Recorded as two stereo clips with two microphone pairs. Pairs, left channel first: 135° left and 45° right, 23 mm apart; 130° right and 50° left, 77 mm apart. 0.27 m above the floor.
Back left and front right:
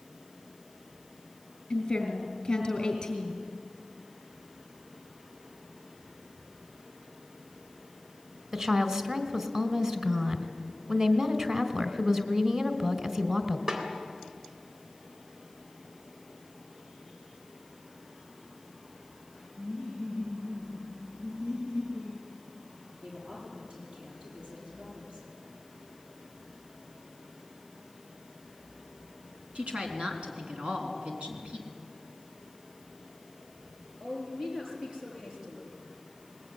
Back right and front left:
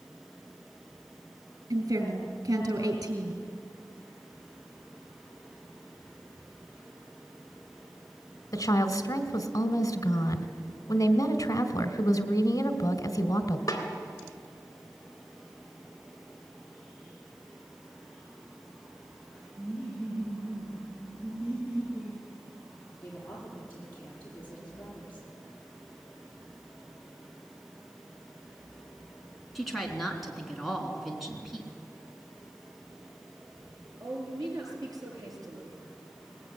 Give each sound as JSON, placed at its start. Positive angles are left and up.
{"t": 1.7, "sound": "a woman speaking", "azimuth_deg": 75, "distance_m": 4.0}
{"t": 8.5, "sound": "a woman speaking", "azimuth_deg": -100, "distance_m": 1.9}
{"t": 13.7, "sound": "a snare drum", "azimuth_deg": -90, "distance_m": 3.0}
{"t": 19.6, "sound": "laughter", "azimuth_deg": -20, "distance_m": 6.5}
{"t": 23.0, "sound": "a woman speaking", "azimuth_deg": -60, "distance_m": 9.0}
{"t": 29.6, "sound": "a woman speaking", "azimuth_deg": -40, "distance_m": 3.5}
{"t": 34.0, "sound": "a woman speaking", "azimuth_deg": 20, "distance_m": 6.5}